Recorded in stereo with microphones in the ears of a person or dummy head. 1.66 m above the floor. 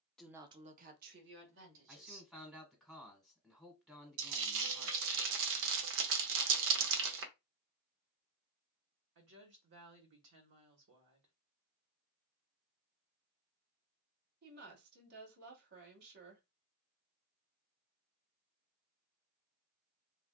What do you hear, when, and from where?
0.2 s a woman speaking: 5° left (ahead or behind), 0.6 m; by 2.3 s 70° right (ahead or behind), 2 m
1.9 s a man speaking: centre (ahead or behind), 1.2 m
4.2 s frying: 75° right (ahead or behind), 0.7 m
9.2 s a woman speaking: 60° right (ahead or behind), 1.0 m
14.4 s a woman speaking: 55° right (ahead or behind), 1.9 m